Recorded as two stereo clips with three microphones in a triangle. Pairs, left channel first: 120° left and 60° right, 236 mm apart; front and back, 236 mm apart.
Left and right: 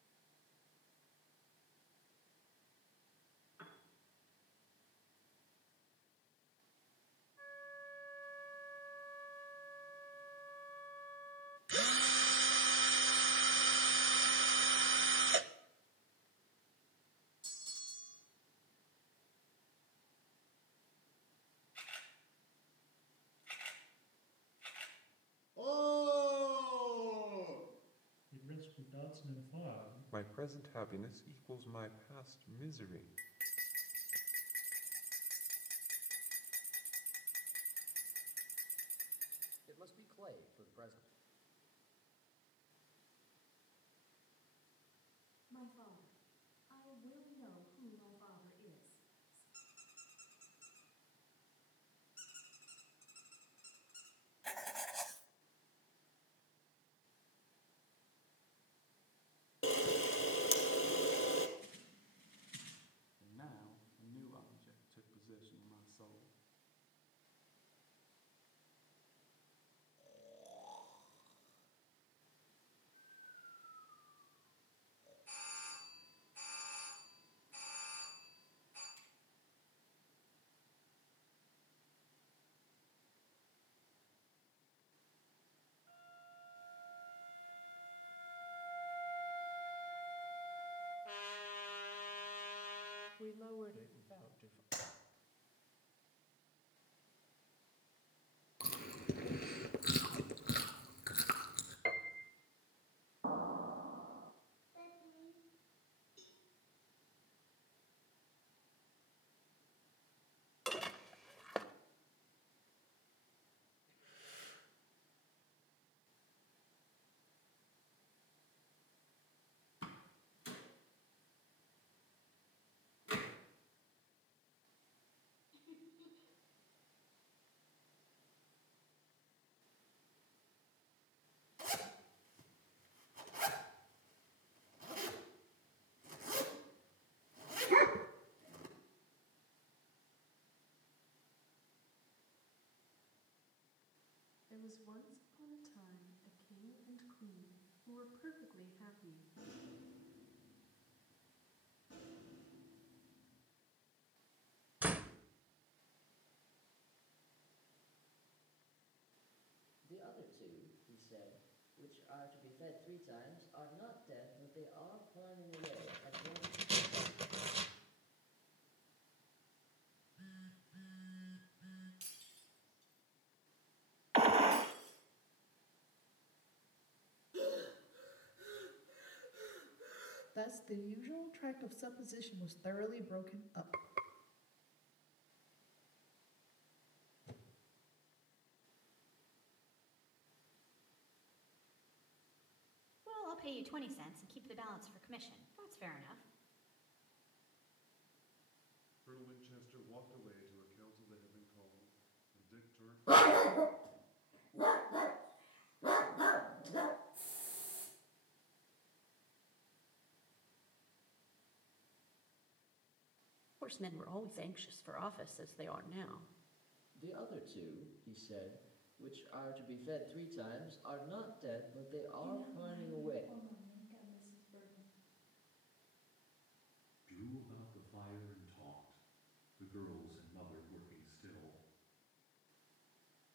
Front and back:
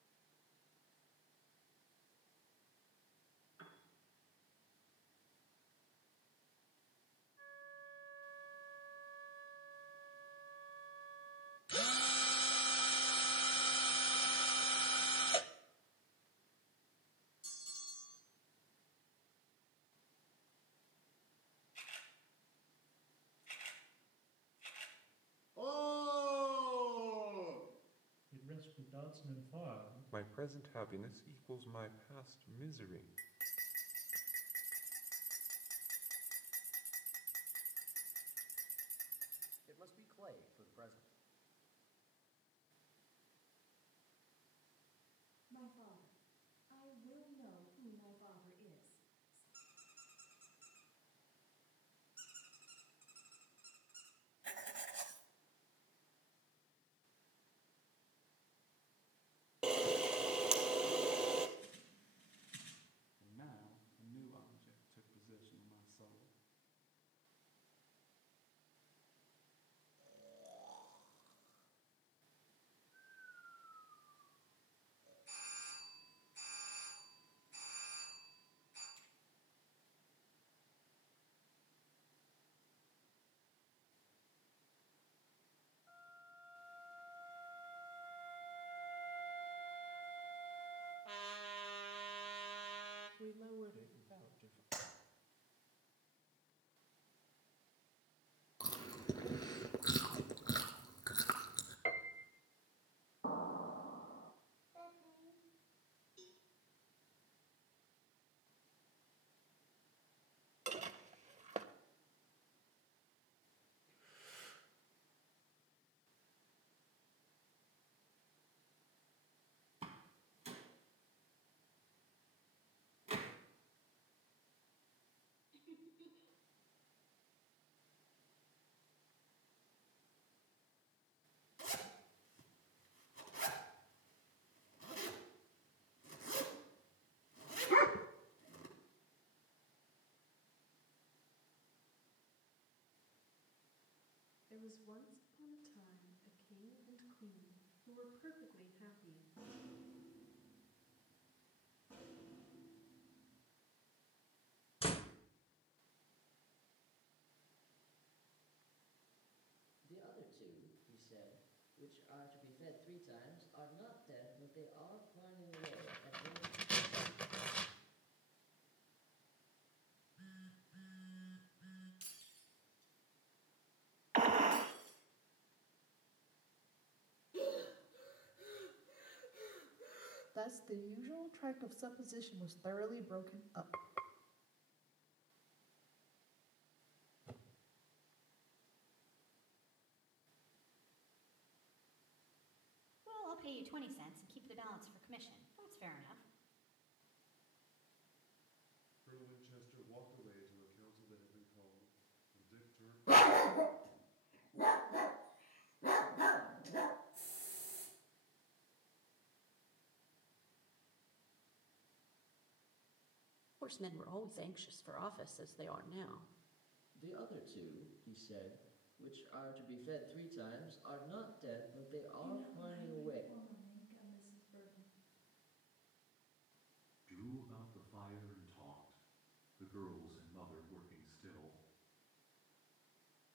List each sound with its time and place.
3.6 s a piano: 20° left, 3.5 m
7.4 s a flute: 160° right, 0.7 m
11.7 s a drill: 60° right, 0.5 m
17.4 s a bell: 10° left, 3 m
21.8 s a camera shutter: 40° left, 2.0 m
25.6 s a shout: 80° left, 3.5 m
28.3 s a man speaking: 95° left, 5.5 m
30.1 s a man speaking: 65° left, 0.9 m
33.2 s cutlery clinking: 65° right, 0.8 m
39.7 s a man speaking: 115° right, 1.3 m
45.5 s a woman speaking: 50° left, 4.5 m
49.5 s a squeak: 100° left, 2.0 m
54.4 s writing: 150° right, 0.7 m
59.6 s a camera shutter: 95° left, 1.6 m
61.6 s a bird: 15° right, 6 m
63.2 s a man speaking: 50° left, 2.5 m
70.0 s snoring: straight behind, 1.8 m
75.3 s a doorbell: 40° left, 6.5 m
79.0 s a finger snap: 65° left, 10 m
85.9 s a flute: 80° left, 9 m
91.0 s a trumpet: 65° left, 2.5 m
93.2 s a woman speaking: 160° right, 1.3 m
94.7 s a clap: 85° left, 5 m
98.6 s chewing: 75° left, 1.4 m
101.8 s a piano: 40° right, 0.6 m
103.2 s an explosion: 30° right, 1.0 m
104.7 s a child speaking: 75° left, 7.5 m
106.2 s a cowbell: 60° left, 5 m
110.7 s dishes clattering: 150° right, 0.7 m
113.9 s breathing: 90° left, 6 m
119.8 s a door slam: 120° left, 1.6 m
125.5 s laughter: 50° left, 9.5 m
131.6 s a zipper: 10° right, 2.5 m
137.7 s a dog barking: 20° right, 0.6 m
144.5 s a woman speaking: 45° left, 3 m
149.4 s a rattle: 80° left, 5 m
154.8 s a door slam: 10° left, 0.5 m
159.8 s a man speaking: 40° left, 6 m
165.5 s tearing paper: 75° right, 0.7 m
169.9 s a phone buzzing: 25° right, 4.5 m
172.0 s breaking glass: straight ahead, 6 m
174.1 s a gunshot: 125° right, 0.7 m
177.3 s breathing: 50° right, 1.4 m
180.3 s a woman speaking: 110° left, 1.3 m
183.7 s frying: 75° right, 0.6 m
187.3 s a whoosh: 95° left, 0.9 m
193.1 s a woman speaking: 145° right, 1.6 m
199.1 s a man speaking: 35° left, 4 m
203.1 s a dog barking: 55° left, 0.8 m
207.1 s a hiss: 25° left, 9.5 m
213.6 s a woman speaking: 45° left, 0.9 m
216.9 s a man speaking: 5° left, 3 m
222.2 s a woman speaking: 10° left, 7 m
227.1 s a man speaking: 85° left, 5 m